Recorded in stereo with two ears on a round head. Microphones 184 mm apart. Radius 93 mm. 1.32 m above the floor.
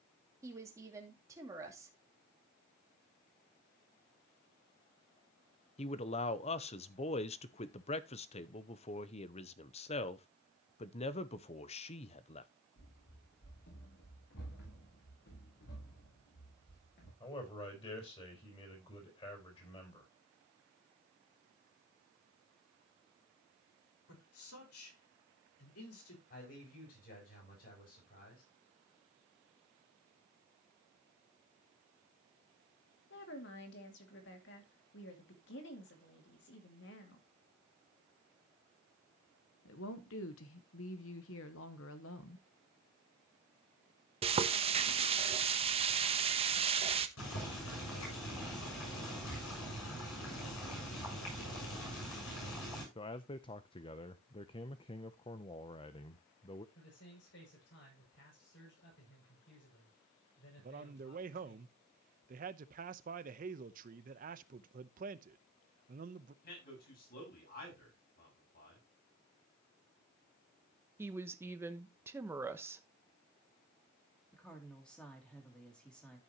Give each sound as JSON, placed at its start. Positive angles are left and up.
{"t": 0.4, "sound": "a woman speaking", "side_deg": -15, "distance_m": 2.5}
{"t": 5.8, "sound": "a man speaking", "side_deg": 30, "distance_m": 0.6}
{"t": 12.8, "sound": "running footsteps", "side_deg": 60, "distance_m": 5.5}
{"t": 17.2, "sound": "a man speaking", "side_deg": 30, "distance_m": 4.5}
{"t": 24.1, "sound": "a man speaking", "side_deg": 80, "distance_m": 4.0}
{"t": 26.3, "sound": "a man speaking", "side_deg": 45, "distance_m": 8.0}
{"t": 33.1, "sound": "a woman speaking", "side_deg": 55, "distance_m": 2.5}
{"t": 39.6, "sound": "a woman speaking", "side_deg": 70, "distance_m": 1.0}
{"t": 44.2, "sound": "frying", "side_deg": -30, "distance_m": 0.9}
{"t": 47.2, "sound": "boiling", "side_deg": 80, "distance_m": 6.5}
{"t": 53.0, "sound": "a man speaking", "side_deg": 25, "distance_m": 0.5}
{"t": 56.8, "sound": "a man speaking", "side_deg": 65, "distance_m": 6.0}
{"t": 60.6, "sound": "a man speaking", "side_deg": -40, "distance_m": 0.7}
{"t": 66.4, "sound": "a man speaking", "side_deg": 50, "distance_m": 8.0}
{"t": 71.0, "sound": "a woman speaking", "side_deg": -10, "distance_m": 1.0}
{"t": 74.3, "sound": "a woman speaking", "side_deg": 5, "distance_m": 2.5}